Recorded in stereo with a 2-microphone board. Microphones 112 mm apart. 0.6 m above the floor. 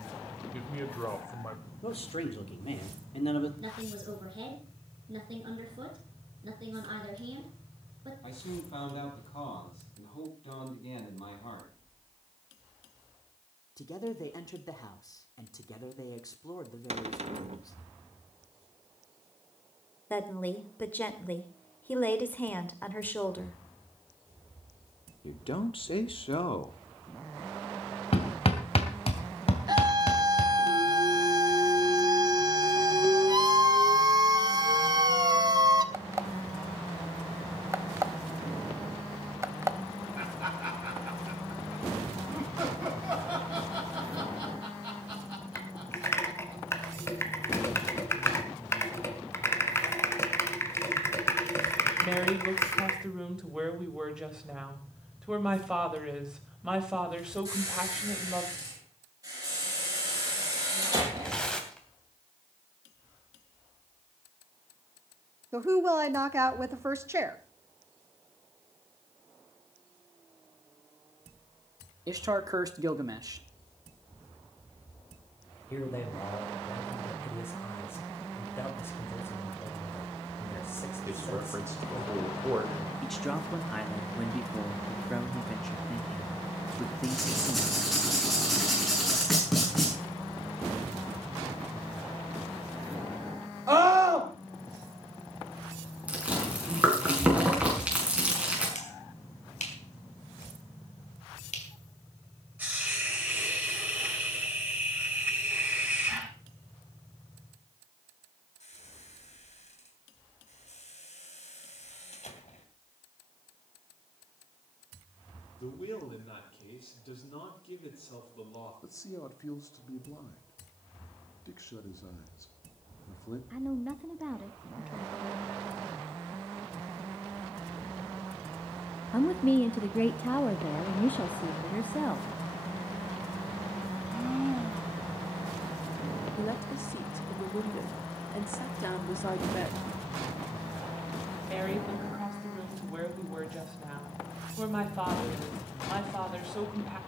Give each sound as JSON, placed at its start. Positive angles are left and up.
{"t": 0.5, "sound": "a man speaking", "side_deg": 10, "distance_m": 1.8}
{"t": 1.8, "sound": "a man speaking", "side_deg": 55, "distance_m": 2.0}
{"t": 3.6, "sound": "a woman speaking", "side_deg": -40, "distance_m": 6.5}
{"t": 8.2, "sound": "a man speaking", "side_deg": 55, "distance_m": 5.5}
{"t": 13.8, "sound": "a man speaking", "side_deg": 30, "distance_m": 1.2}
{"t": 16.9, "sound": "a cupboard door", "side_deg": -65, "distance_m": 0.9}
{"t": 20.1, "sound": "a woman speaking", "side_deg": 15, "distance_m": 1.7}
{"t": 25.2, "sound": "a man speaking", "side_deg": 50, "distance_m": 1.0}
{"t": 28.1, "sound": "hammering", "side_deg": 55, "distance_m": 2.5}
{"t": 29.7, "sound": "a scream", "side_deg": -35, "distance_m": 1.2}
{"t": 35.9, "sound": "an alarm clock", "side_deg": -25, "distance_m": 1.0}
{"t": 40.1, "sound": "laughter", "side_deg": -15, "distance_m": 3.5}
{"t": 45.5, "sound": "typing on a keyboard", "side_deg": 20, "distance_m": 1.8}
{"t": 52.0, "sound": "a woman speaking", "side_deg": -5, "distance_m": 3.0}
{"t": 57.5, "sound": "a squeak", "side_deg": -30, "distance_m": 9.5}
{"t": 61.2, "sound": "tearing paper", "side_deg": 5, "distance_m": 2.5}
{"t": 65.5, "sound": "a woman speaking", "side_deg": -25, "distance_m": 1.0}
{"t": 72.1, "sound": "a man speaking", "side_deg": -30, "distance_m": 1.1}
{"t": 75.7, "sound": "a man speaking", "side_deg": 20, "distance_m": 3.5}
{"t": 81.0, "sound": "a man speaking", "side_deg": -25, "distance_m": 3.5}
{"t": 83.0, "sound": "a man speaking", "side_deg": 0, "distance_m": 1.1}
{"t": 87.0, "sound": "writing", "side_deg": 0, "distance_m": 7.5}
{"t": 93.7, "sound": "a scream", "side_deg": -30, "distance_m": 3.0}
{"t": 96.1, "sound": "chewing", "side_deg": -10, "distance_m": 6.5}
{"t": 98.8, "sound": "a finger snap", "side_deg": 80, "distance_m": 3.0}
{"t": 102.6, "sound": "a hiss", "side_deg": -15, "distance_m": 6.0}
{"t": 108.6, "sound": "a squeak", "side_deg": 75, "distance_m": 2.0}
{"t": 115.6, "sound": "a man speaking", "side_deg": 55, "distance_m": 7.0}
{"t": 118.8, "sound": "a man speaking", "side_deg": 25, "distance_m": 1.4}
{"t": 123.5, "sound": "a woman speaking", "side_deg": -10, "distance_m": 1.1}
{"t": 129.1, "sound": "a woman speaking", "side_deg": 15, "distance_m": 0.6}
{"t": 133.9, "sound": "a blender", "side_deg": -10, "distance_m": 1.2}
{"t": 136.4, "sound": "a woman speaking", "side_deg": 20, "distance_m": 1.0}
{"t": 141.4, "sound": "a woman speaking", "side_deg": -5, "distance_m": 3.5}